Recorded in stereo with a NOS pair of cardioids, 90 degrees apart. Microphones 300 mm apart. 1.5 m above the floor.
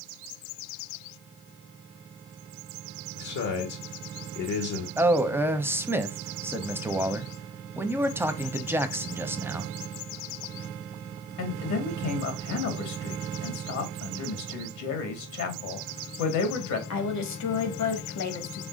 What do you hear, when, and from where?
3.1 s a man speaking: 70° left, 1.4 m
5.0 s a man speaking: 5° right, 0.8 m
11.4 s a man speaking: 65° left, 1.7 m
16.9 s a woman speaking: 60° left, 1.6 m